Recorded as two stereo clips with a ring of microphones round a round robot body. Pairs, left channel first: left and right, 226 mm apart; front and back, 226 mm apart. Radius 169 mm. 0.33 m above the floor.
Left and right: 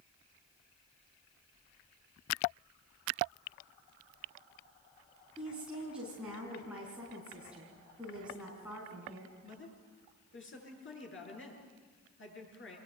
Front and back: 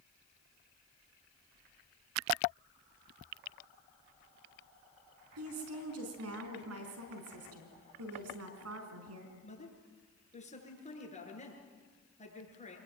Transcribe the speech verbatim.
He's staying just now with my second sister, who lives not far from here. Mother, there's something funny about Annette. I've been praying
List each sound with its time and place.
5.4 s a woman speaking: 175° right, 4.5 m
9.4 s a man speaking: 60° left, 7.5 m